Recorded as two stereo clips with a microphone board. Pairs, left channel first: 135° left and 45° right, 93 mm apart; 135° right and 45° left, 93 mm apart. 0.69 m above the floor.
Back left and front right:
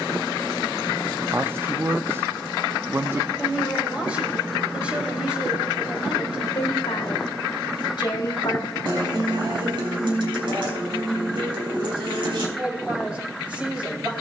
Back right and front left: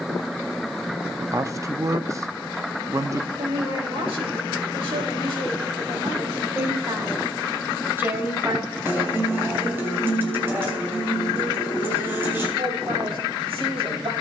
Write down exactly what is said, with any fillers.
Afterwards, when the When we were watching, we showed a visual of the hundreds of baby camels. Jerry parked beside the car. Jerry Farrell's scenes of violence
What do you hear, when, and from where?
1.3 s a man speaking: 5° left, 0.6 m
3.4 s a woman speaking: 35° left, 4 m
6.5 s a woman speaking: 110° left, 2.5 m
8.8 s a guitar: 20° right, 4 m
12.6 s a man speaking: 30° left, 4.5 m